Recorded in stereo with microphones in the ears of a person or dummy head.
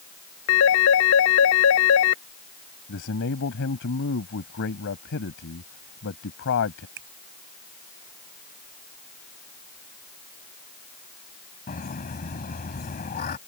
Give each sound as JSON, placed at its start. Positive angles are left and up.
{"t": 0.5, "sound": "a phone ringing", "side_deg": 75}
{"t": 2.9, "sound": "a man speaking", "side_deg": 65}
{"t": 7.0, "sound": "a finger snap", "side_deg": -65}
{"t": 11.7, "sound": "laughter", "side_deg": 40}